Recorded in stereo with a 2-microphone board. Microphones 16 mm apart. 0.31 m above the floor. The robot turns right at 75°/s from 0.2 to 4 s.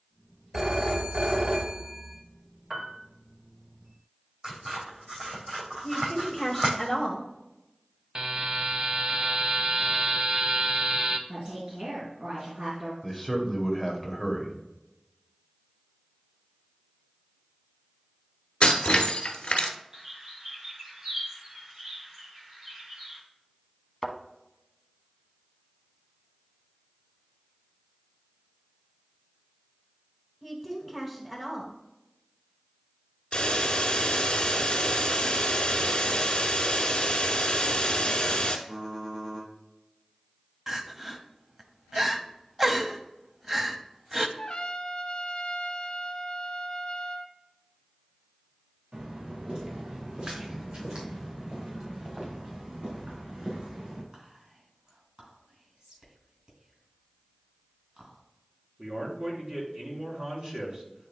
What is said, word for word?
You couldn't catch it at all. But take care, or I shall have to. I certainly would have to hurry. He didn't catch it at all. We aren't going to get any more Han chips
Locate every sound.
0.5 s a phone ringing: 130° right, 1.3 m; by 2.2 s 5° right, 1.3 m
2.7 s a piano: 20° right (ahead or behind), 1.5 m; by 2.9 s 10° right (ahead or behind), 1.5 m
4.4 s scissors: 60° right (ahead or behind), 3 m
5.8 s a woman speaking: 10° left (ahead or behind), 1.4 m
8.2 s a buzzer: 50° right (ahead or behind), 0.6 m
11.3 s a woman speaking: 70° right (ahead or behind), 3 m
13.0 s a man speaking: 5° left (ahead or behind), 1.2 m
18.6 s breaking glass: 90° left, 1.1 m
19.9 s a bird: 50° right (ahead or behind), 1.9 m
24.0 s a thud: 5° left (ahead or behind), 1.0 m
30.4 s a woman speaking: 15° right (ahead or behind), 1.3 m
33.3 s a hiss: 85° left, 1.1 m
38.7 s typing on a keyboard: 60° right (ahead or behind), 1.9 m
40.7 s crying: 15° right (ahead or behind), 0.6 m
44.4 s a trumpet: 85° left, 0.7 m
48.9 s footsteps: 80° right, 3 m; by 54.0 s 55° right (ahead or behind), 5 m
54.1 s whispering: 50° right (ahead or behind), 3 m
58.8 s a man speaking: 60° right (ahead or behind), 3 m